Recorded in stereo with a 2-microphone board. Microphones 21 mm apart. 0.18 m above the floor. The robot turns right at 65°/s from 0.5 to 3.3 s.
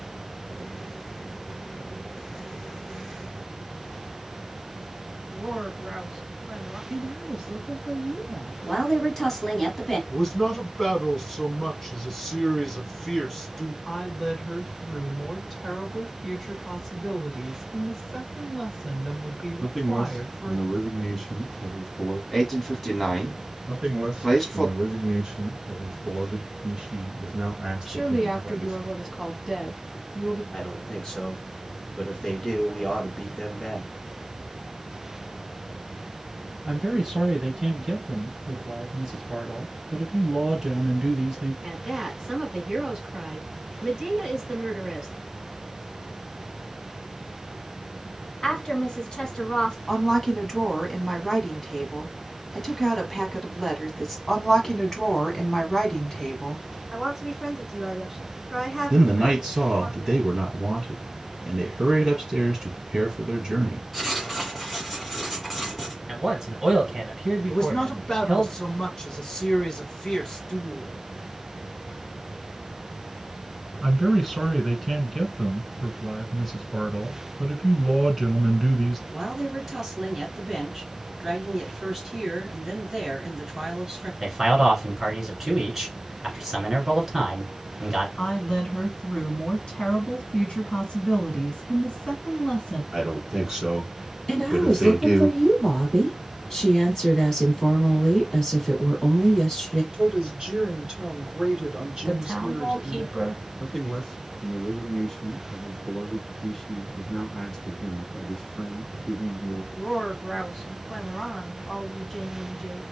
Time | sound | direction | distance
5.3 | a woman speaking | 20° right (ahead or behind) | 1.7 m
6.9 | a woman speaking | 45° right (ahead or behind) | 3 m
8.6 | a woman speaking | 15° left (ahead or behind) | 1.4 m
10.1 | a man speaking | 10° left (ahead or behind) | 1.5 m
13.8 | a woman speaking | 15° left (ahead or behind) | 1.4 m
19.6 | a man speaking | 5° right (ahead or behind) | 1.4 m
22.3 | a man speaking | 10° left (ahead or behind) | 1.3 m
23.7 | a man speaking | 40° right (ahead or behind) | 2.5 m
27.9 | a woman speaking | 5° right (ahead or behind) | 1.0 m
30.5 | a man speaking | 25° left (ahead or behind) | 1.8 m
36.6 | a man speaking | 25° right (ahead or behind) | 2.5 m
41.6 | a woman speaking | 30° right (ahead or behind) | 1.9 m
48.4 | a woman speaking | 35° left (ahead or behind) | 1.2 m
49.9 | a woman speaking | 10° left (ahead or behind) | 1.0 m
54.3 | a woman speaking | 20° left (ahead or behind) | 1.1 m
56.9 | a woman speaking | 5° right (ahead or behind) | 1.5 m
58.9 | a man speaking | 40° right (ahead or behind) | 2.5 m
63.9 | writing | centre (ahead or behind) | 1.3 m
66.1 | a man speaking | 25° right (ahead or behind) | 1.3 m
67.5 | a man speaking | 35° left (ahead or behind) | 1.3 m
73.8 | a man speaking | 5° left (ahead or behind) | 1.6 m
79.1 | a woman speaking | 20° right (ahead or behind) | 3 m
84.2 | a man speaking | 15° right (ahead or behind) | 2 m
88.2 | a woman speaking | 50° left (ahead or behind) | 1.8 m
92.9 | a man speaking | 30° right (ahead or behind) | 2 m
94.3 | a woman speaking | 20° left (ahead or behind) | 1.7 m
99.9 | a woman speaking | 35° right (ahead or behind) | 2.5 m
102.0 | a woman speaking | 35° right (ahead or behind) | 1.1 m
103.6 | a man speaking | 25° left (ahead or behind) | 1.2 m
109.7 | a woman speaking | 15° left (ahead or behind) | 1.0 m